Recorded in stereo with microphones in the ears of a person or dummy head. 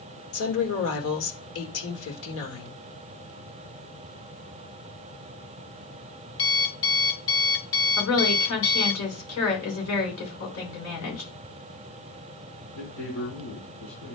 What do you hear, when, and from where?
0.3 s a woman speaking: 80° left, 2.0 m
6.4 s an alarm clock: 20° left (ahead or behind), 1.1 m
8.0 s a woman speaking: 85° left, 5 m
12.8 s a man speaking: 80° left, 5 m